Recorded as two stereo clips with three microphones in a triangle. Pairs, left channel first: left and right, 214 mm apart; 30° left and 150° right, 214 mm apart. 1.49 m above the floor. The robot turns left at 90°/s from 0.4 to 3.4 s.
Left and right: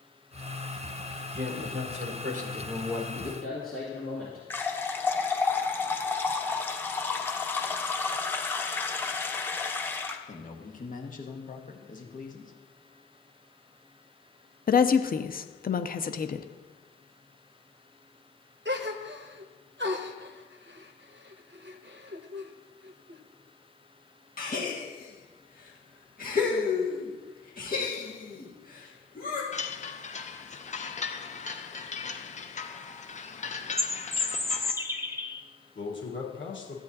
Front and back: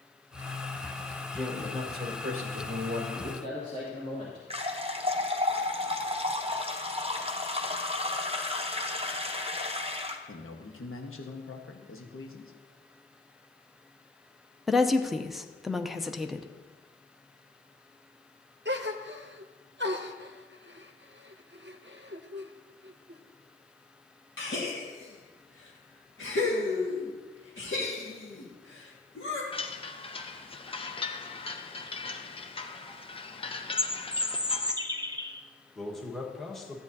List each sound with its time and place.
1.3 s a man speaking: 50° right, 1.6 m; by 3.0 s 155° left, 1.6 m
3.1 s a man speaking: 105° left, 2.5 m; by 4.4 s 80° left, 2.5 m
4.5 s a running tap: 165° left, 0.7 m
10.3 s a man speaking: 40° left, 1.2 m
14.7 s a woman speaking: 120° left, 0.5 m
18.6 s a gasp: 120° right, 0.7 m
24.4 s a gasp: 45° left, 1.7 m
29.5 s a chime: 70° left, 0.6 m
33.7 s a bird: 140° right, 0.6 m
35.8 s a man speaking: 120° left, 1.3 m